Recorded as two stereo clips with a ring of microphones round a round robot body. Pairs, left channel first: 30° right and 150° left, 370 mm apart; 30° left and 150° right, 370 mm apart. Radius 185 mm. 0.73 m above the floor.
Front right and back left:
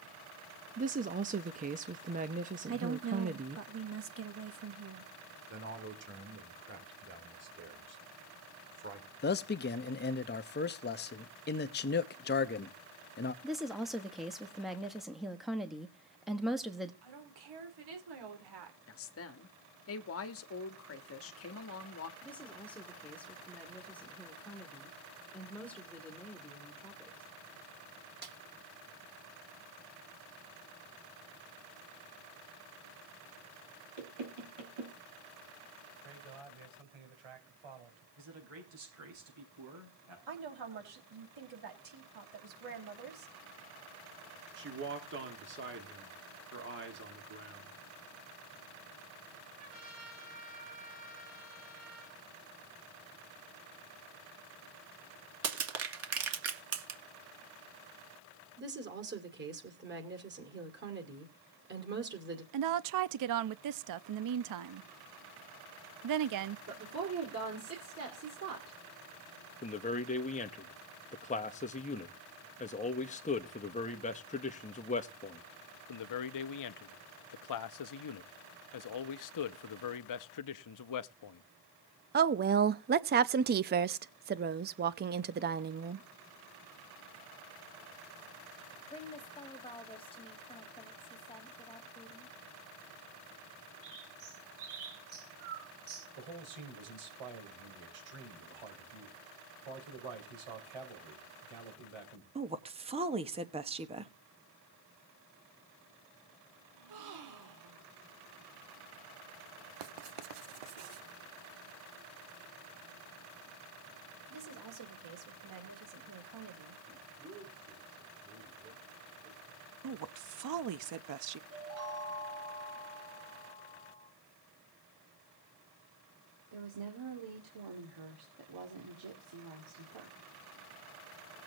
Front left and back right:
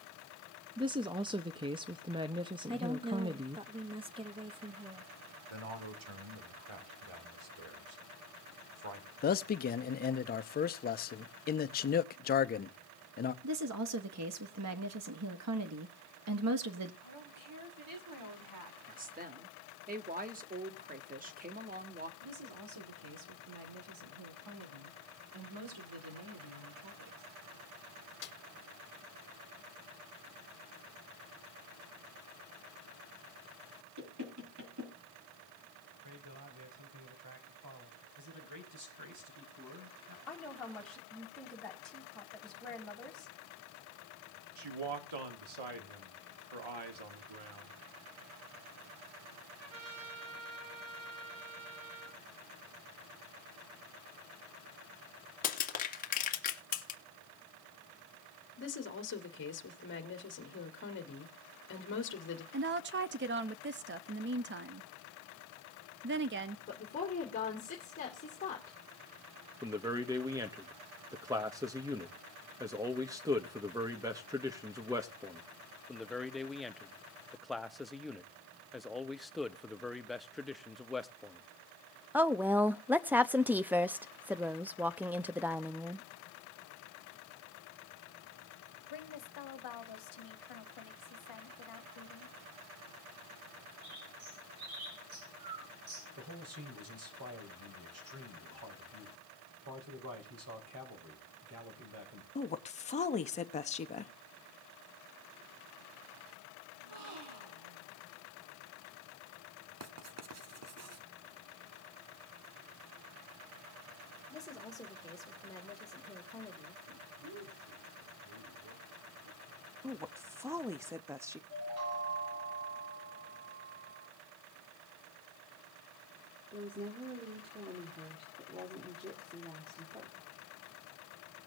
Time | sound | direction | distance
0.8 | a woman speaking | 155° left | 0.7 m
2.7 | a woman speaking | 145° left | 1.2 m
5.5 | a man speaking | 150° right | 3 m
9.2 | a man speaking | 5° right | 0.6 m
13.4 | a woman speaking | 120° right | 1.2 m
17.0 | a woman speaking | 175° left | 3 m
18.9 | a woman speaking | 80° right | 1.2 m
22.2 | a woman speaking | 115° right | 2.5 m
28.2 | a snare drum | 90° left | 1.6 m
34.0 | knocking | 165° left | 5.5 m
36.0 | a man speaking | 165° left | 4 m
38.2 | a man speaking | 165° left | 7 m
40.3 | a woman speaking | 120° left | 4 m
44.6 | a man speaking | 150° right | 1.8 m
49.6 | a trumpet | 160° right | 5.5 m
55.4 | crushing | 100° left | 1.9 m
58.6 | a woman speaking | 90° left | 2 m
62.5 | a woman speaking | 160° left | 0.6 m
66.7 | a woman speaking | 100° left | 2.5 m
69.6 | a man speaking | 80° right | 0.9 m
75.9 | a man speaking | 60° right | 0.7 m
82.1 | a woman speaking | 130° left | 0.5 m
88.9 | a woman speaking | 45° left | 1.8 m
93.8 | a bird | 175° left | 3 m
96.2 | a man speaking | 160° left | 4.5 m
102.3 | a woman speaking | 90° left | 1.0 m
106.8 | a gasp | 170° right | 2.0 m
109.8 | writing | 160° left | 1.0 m
114.3 | a woman speaking | 110° left | 2.5 m
116.9 | a man speaking | 135° right | 3.5 m
119.8 | a woman speaking | 130° left | 0.6 m
121.5 | a chime | 165° right | 9 m
126.5 | a woman speaking | 135° left | 2.5 m